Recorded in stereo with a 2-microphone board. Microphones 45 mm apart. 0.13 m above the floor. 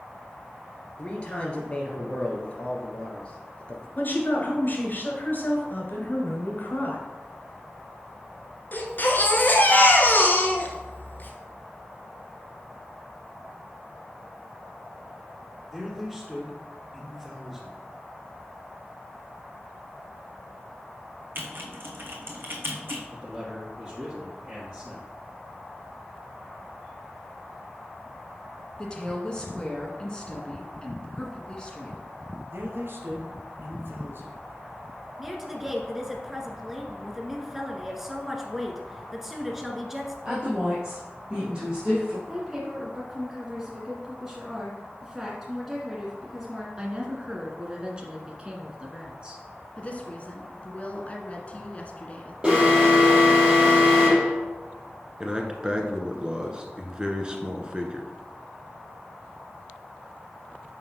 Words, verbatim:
Three times it made her world with all the waters. The when she got home, she shut herself up in her room and cried. There they stood in thousands. But the letter was written and sent. The tail was square and stubby and perfectly straight. There they stood in thousands. Near to the gate that is at present laden with a new felony of so much weight that soon it shall be jets. At the whites, beaten to a stiff. When paper or buckram covers of a good publisher are, in fact, more decorative because more. I never heard what eventually became of the rats. For this reason, the will I read to you yesterday. Enact Bagnolet laws in very small figure.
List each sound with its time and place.
1.0 s a man speaking: 25° left (ahead or behind), 2 m
4.0 s a woman speaking: 45° left (ahead or behind), 2 m
8.7 s a baby crying: 45° left (ahead or behind), 1.3 m
15.7 s a man speaking: 15° right (ahead or behind), 2.5 m
21.4 s typing on a keyboard: 55° right (ahead or behind), 1.5 m
23.1 s a man speaking: 20° right (ahead or behind), 2 m
28.8 s a woman speaking: 20° left (ahead or behind), 1.5 m
32.5 s a man speaking: 55° right (ahead or behind), 2.0 m
35.2 s a woman speaking: 10° right (ahead or behind), 1.4 m
40.2 s a woman speaking: 15° right (ahead or behind), 3 m
42.3 s a woman speaking: 10° right (ahead or behind), 1.8 m
46.8 s a woman speaking: 20° right (ahead or behind), 1.3 m
49.8 s a woman speaking: 30° left (ahead or behind), 1.2 m
52.4 s an alarm: 20° right (ahead or behind), 4 m
55.2 s a man speaking: 20° right (ahead or behind), 1.3 m